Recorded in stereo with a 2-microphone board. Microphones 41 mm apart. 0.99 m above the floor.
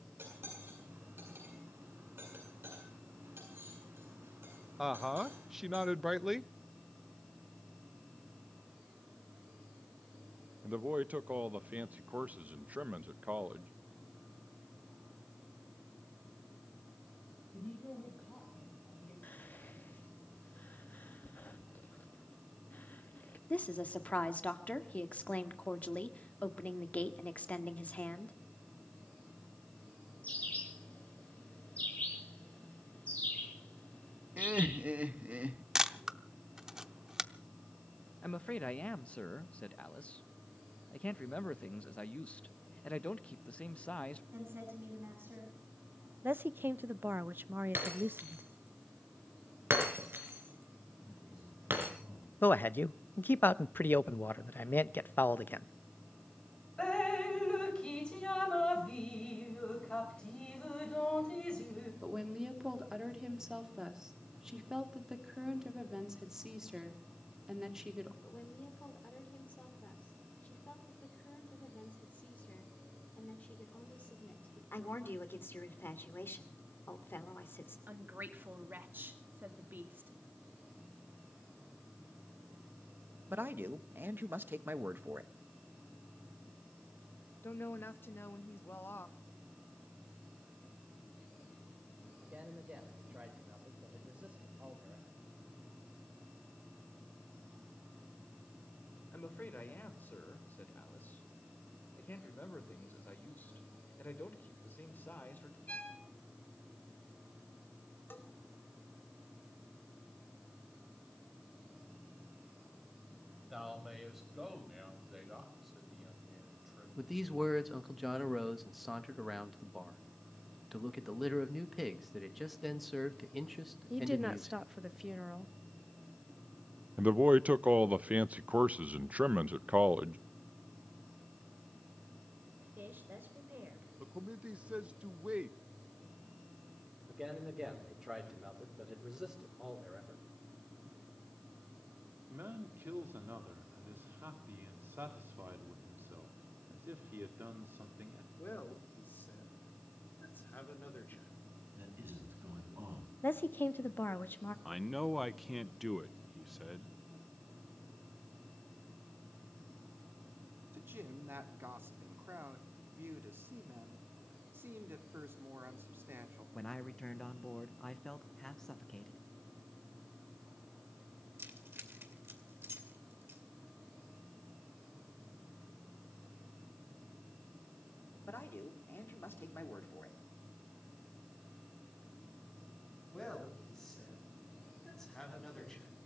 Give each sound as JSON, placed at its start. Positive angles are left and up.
{"t": 0.2, "sound": "cutlery clinking", "side_deg": -80, "distance_m": 7.5}
{"t": 4.8, "sound": "a woman speaking", "side_deg": -10, "distance_m": 0.5}
{"t": 10.6, "sound": "a man speaking", "side_deg": -40, "distance_m": 0.7}
{"t": 17.5, "sound": "a woman speaking", "side_deg": 25, "distance_m": 5.0}
{"t": 19.2, "sound": "whispering", "side_deg": 55, "distance_m": 1.2}
{"t": 23.5, "sound": "a woman speaking", "side_deg": 40, "distance_m": 1.6}
{"t": 30.2, "sound": "a bird", "side_deg": 40, "distance_m": 6.5}
{"t": 34.4, "sound": "laughter", "side_deg": -40, "distance_m": 1.0}
{"t": 35.8, "sound": "a camera shutter", "side_deg": -20, "distance_m": 0.7}
{"t": 38.2, "sound": "a man speaking", "side_deg": 35, "distance_m": 0.8}
{"t": 44.3, "sound": "a woman speaking", "side_deg": -85, "distance_m": 7.5}
{"t": 46.2, "sound": "a woman speaking", "side_deg": -60, "distance_m": 0.5}
{"t": 47.8, "sound": "breaking glass", "side_deg": -80, "distance_m": 4.0}
{"t": 51.0, "sound": "a man speaking", "side_deg": -40, "distance_m": 9.5}
{"t": 52.4, "sound": "a man speaking", "side_deg": 60, "distance_m": 0.6}
{"t": 56.8, "sound": "dripping", "side_deg": 25, "distance_m": 3.5}
{"t": 62.0, "sound": "a woman speaking", "side_deg": -15, "distance_m": 3.0}
{"t": 68.2, "sound": "a woman speaking", "side_deg": 45, "distance_m": 4.0}
{"t": 74.7, "sound": "a woman speaking", "side_deg": 70, "distance_m": 2.5}
{"t": 77.9, "sound": "a woman speaking", "side_deg": -60, "distance_m": 2.0}
{"t": 83.3, "sound": "a man speaking", "side_deg": -65, "distance_m": 1.1}
{"t": 87.4, "sound": "a woman speaking", "side_deg": 70, "distance_m": 1.3}
{"t": 92.2, "sound": "a man speaking", "side_deg": -45, "distance_m": 3.5}
{"t": 99.1, "sound": "a man speaking", "side_deg": 55, "distance_m": 3.5}
{"t": 105.7, "sound": "a violin", "side_deg": 40, "distance_m": 5.5}
{"t": 108.1, "sound": "a bell", "side_deg": 65, "distance_m": 2.5}
{"t": 113.5, "sound": "a man speaking", "side_deg": -5, "distance_m": 6.0}
{"t": 117.0, "sound": "a man speaking", "side_deg": 0, "distance_m": 1.5}
{"t": 123.9, "sound": "a woman speaking", "side_deg": -10, "distance_m": 0.9}
{"t": 127.0, "sound": "a man speaking", "side_deg": -35, "distance_m": 0.5}
{"t": 132.6, "sound": "a woman speaking", "side_deg": -60, "distance_m": 4.0}
{"t": 134.0, "sound": "a man speaking", "side_deg": -30, "distance_m": 0.8}
{"t": 137.1, "sound": "a man speaking", "side_deg": -15, "distance_m": 3.5}
{"t": 142.3, "sound": "a man speaking", "side_deg": -75, "distance_m": 1.9}
{"t": 148.3, "sound": "a man speaking", "side_deg": 55, "distance_m": 3.5}
{"t": 151.8, "sound": "a man speaking", "side_deg": -75, "distance_m": 7.0}
{"t": 153.2, "sound": "a woman speaking", "side_deg": 65, "distance_m": 1.4}
{"t": 154.7, "sound": "a man speaking", "side_deg": 0, "distance_m": 0.6}
{"t": 160.7, "sound": "a man speaking", "side_deg": -75, "distance_m": 2.5}
{"t": 166.6, "sound": "a man speaking", "side_deg": 15, "distance_m": 0.9}
{"t": 171.4, "sound": "keys jangling", "side_deg": -80, "distance_m": 2.0}
{"t": 178.3, "sound": "a man speaking", "side_deg": 75, "distance_m": 3.0}
{"t": 183.1, "sound": "a man speaking", "side_deg": 15, "distance_m": 8.5}